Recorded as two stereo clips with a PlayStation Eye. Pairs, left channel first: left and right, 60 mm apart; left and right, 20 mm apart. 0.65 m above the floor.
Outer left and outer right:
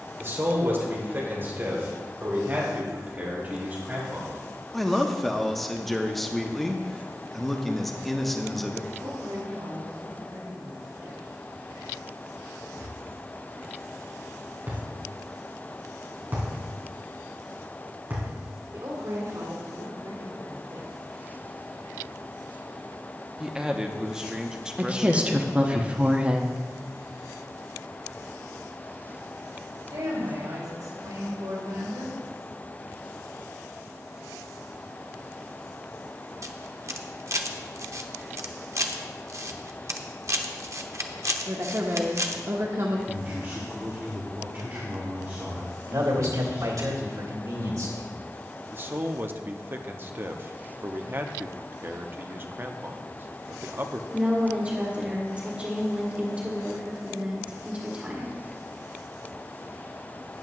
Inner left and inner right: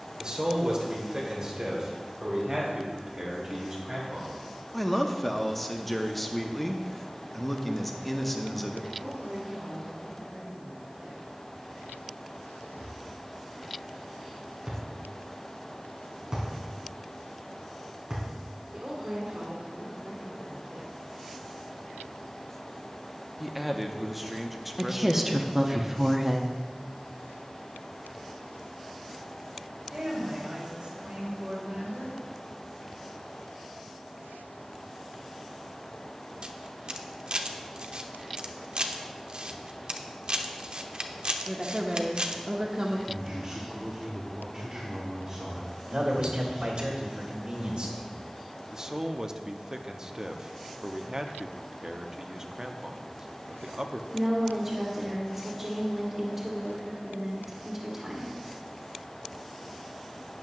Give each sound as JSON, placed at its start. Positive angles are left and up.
{"t": 0.2, "sound": "a man speaking", "side_deg": -45, "distance_m": 2.0}
{"t": 4.7, "sound": "a man speaking", "side_deg": 5, "distance_m": 0.8}
{"t": 8.9, "sound": "a woman speaking", "side_deg": -50, "distance_m": 3.5}
{"t": 12.8, "sound": "a thud", "side_deg": -35, "distance_m": 3.0}
{"t": 18.7, "sound": "a woman speaking", "side_deg": -65, "distance_m": 2.5}
{"t": 23.4, "sound": "a man speaking", "side_deg": -10, "distance_m": 0.7}
{"t": 24.8, "sound": "a woman speaking", "side_deg": -20, "distance_m": 0.8}
{"t": 29.9, "sound": "a woman speaking", "side_deg": -75, "distance_m": 4.5}
{"t": 36.4, "sound": "a camera shutter", "side_deg": -50, "distance_m": 0.7}
{"t": 41.5, "sound": "a woman speaking", "side_deg": -50, "distance_m": 1.0}
{"t": 43.1, "sound": "a man speaking", "side_deg": -35, "distance_m": 1.7}
{"t": 45.9, "sound": "a man speaking", "side_deg": -65, "distance_m": 2.5}
{"t": 48.7, "sound": "a man speaking", "side_deg": -35, "distance_m": 0.7}
{"t": 54.1, "sound": "a woman speaking", "side_deg": -25, "distance_m": 1.5}